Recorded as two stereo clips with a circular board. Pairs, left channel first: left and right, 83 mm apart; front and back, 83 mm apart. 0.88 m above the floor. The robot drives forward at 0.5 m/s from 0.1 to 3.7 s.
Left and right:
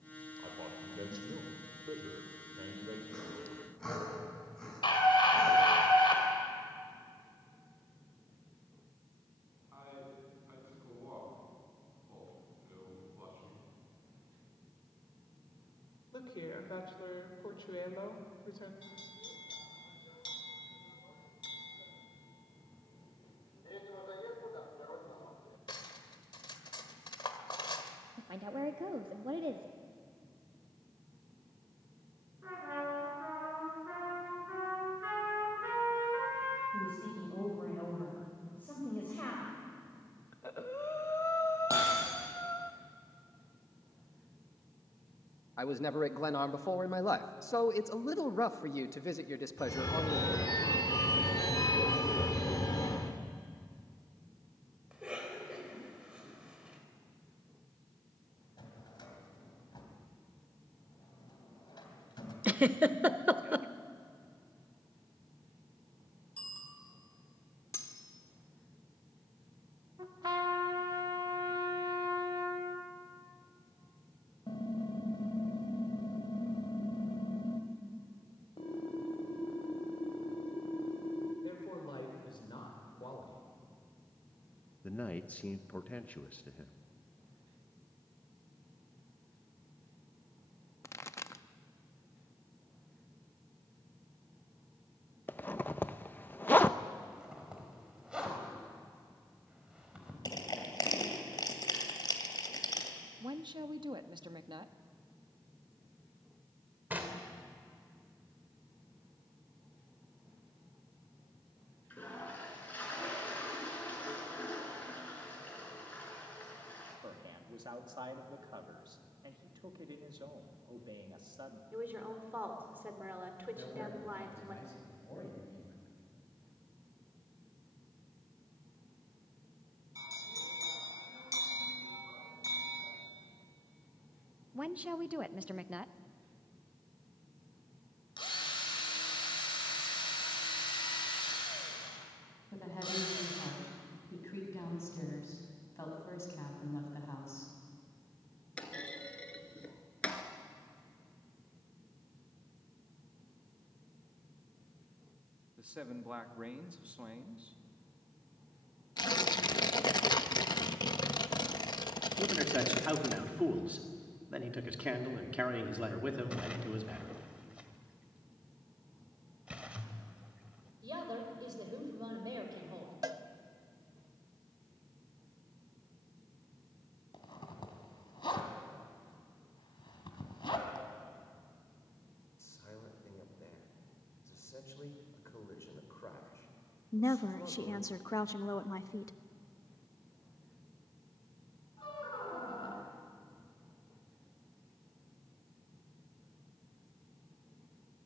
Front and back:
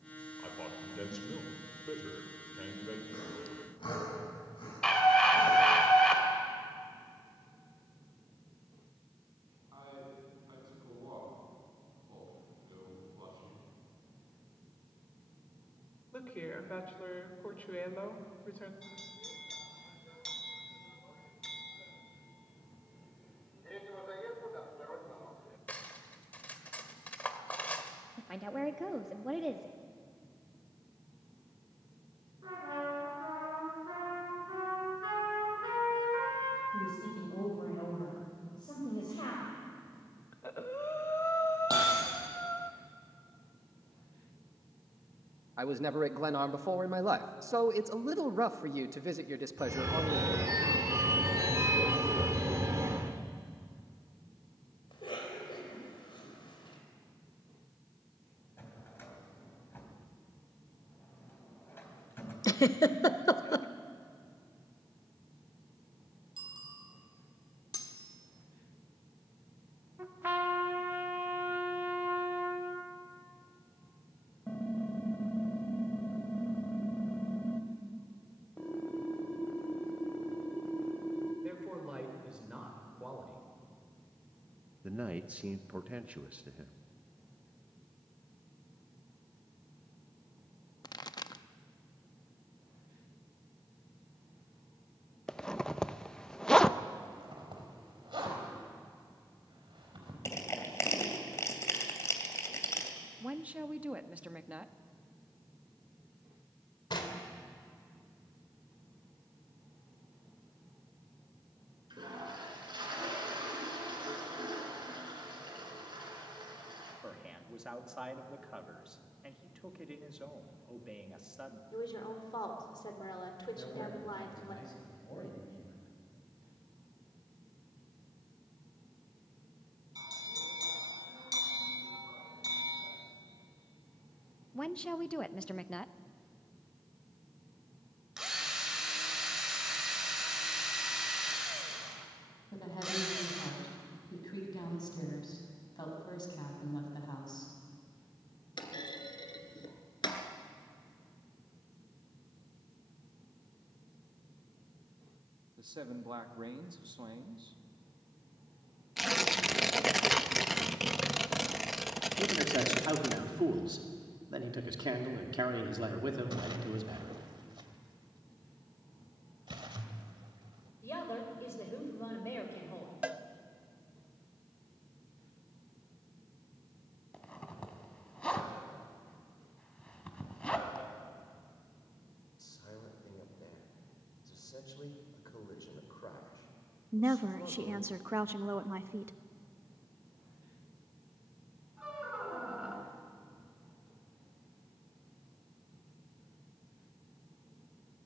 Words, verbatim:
I bought condensed milk, bitter, and veggies. I I took a walk. Oh, hello, Flossie. Look here, Bachelor Portuelo returns. To find out where it goes and what it is. He was thinking over and over, something is happening. I was never at Glenarm before in my life, so it's a little rough for you to visit your displeasure on your own. The night seemed portentous to him. When shall we do it, Mister McNutt? Was outside of the covers, and he took it in his own, obeying a sudden... It was your own fault, said Marilla, twitching down the blinds and what... Before you, even. When shall we do it, Mister McNutt? With a heavy heart, he creaked down the stairs, felt for his cap, and left the house. The Seven Black Rains of Swains. Even are such out-and-out fools. Then he took his candle and, carrying his letter with him, went into his bedroom. The other is the hoof of an American horse. Silent thing up there. It's essentially a collision, a crash. Never, she answered, crouching low at my feet.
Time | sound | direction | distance
0.4 | a man speaking | 75° right | 4 m
3.1 | sawing | 10° left | 9.5 m
4.8 | a scream | 80° left | 4 m
9.7 | a man speaking | 150° right | 9.5 m
16.1 | a woman speaking | 70° left | 2.5 m
18.8 | a bell | 85° left | 1.6 m
25.7 | cutlery clinking | 70° left | 1.7 m
28.2 | a woman speaking | 95° right | 1.1 m
32.4 | a trumpet | 150° right | 8 m
36.7 | a woman speaking | 25° left | 4 m
40.3 | breathing | 45° left | 1.1 m
41.7 | breaking glass | 140° right | 8 m
45.6 | a man speaking | 135° left | 0.9 m
49.6 | a phone ringing | 130° left | 1.6 m
54.9 | a cough | 10° right | 5 m
58.6 | a drawer | 65° left | 3.5 m
62.4 | a giggle | 30° right | 0.7 m
66.4 | a bicycle bell | 165° left | 4.5 m
67.7 | cutlery clinking | 35° left | 1.6 m
70.0 | a trumpet | 115° right | 1.9 m
74.5 | typing on a keyboard | 70° left | 1.9 m
81.4 | a man speaking | 100° left | 3 m
84.8 | a man speaking | 130° left | 0.7 m
90.8 | a pop | 35° left | 0.6 m
95.3 | a zipper | 70° left | 0.7 m
97.0 | a zipper | 170° right | 4.5 m
100.2 | crushing | 55° left | 2.5 m
103.2 | a woman speaking | 105° right | 1.0 m
106.9 | knocking | 20° right | 3 m
111.9 | a toilet flushing | 160° left | 5 m
117.0 | a man speaking | 100° right | 2.0 m
121.7 | a woman speaking | 25° right | 3 m
123.5 | a man speaking | 30° left | 6 m
129.9 | a bell | 140° right | 3.5 m
134.5 | a woman speaking | 50° right | 0.6 m
138.2 | a drill | 95° left | 3.5 m
142.5 | a woman speaking | 35° left | 6 m
148.6 | a clunk | 15° left | 2 m
155.6 | a man speaking | 165° right | 1.2 m
159.0 | tearing paper | 90° left | 0.8 m
162.2 | a man speaking | 160° right | 2.5 m
166.3 | a splash | 165° right | 1.8 m
170.8 | a woman speaking | 55° right | 4 m
173.0 | a cowbell | 110° right | 0.9 m
177.1 | a zipper | 75° left | 2 m
182.4 | a man speaking | 35° left | 3 m
186.9 | a woman speaking | 125° left | 0.9 m
191.8 | a squeak | 100° left | 5 m